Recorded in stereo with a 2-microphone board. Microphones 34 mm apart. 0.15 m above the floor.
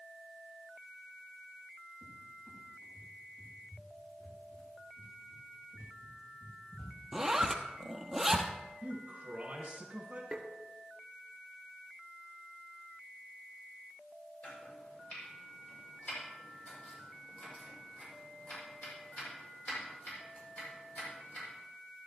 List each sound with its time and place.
2.0 s a cupboard door: 60° left (ahead or behind), 6.5 m
7.1 s a zipper: 5° right (ahead or behind), 1.1 m
8.8 s a man speaking: 35° right (ahead or behind), 2.5 m
10.3 s tapping: 15° right (ahead or behind), 1.2 m
14.4 s chopping: 55° left (ahead or behind), 6.5 m